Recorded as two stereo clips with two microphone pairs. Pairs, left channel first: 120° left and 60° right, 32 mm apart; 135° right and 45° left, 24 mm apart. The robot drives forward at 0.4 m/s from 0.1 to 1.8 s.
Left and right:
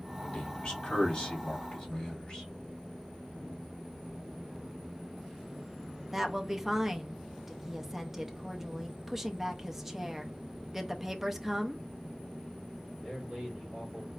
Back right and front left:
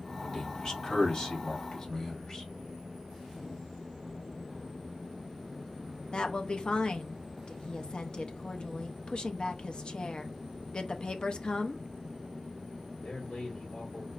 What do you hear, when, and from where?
0.2 s a man speaking: 175° left, 1.9 m
6.1 s a woman speaking: 140° right, 0.6 m
13.0 s a man speaking: 150° right, 1.9 m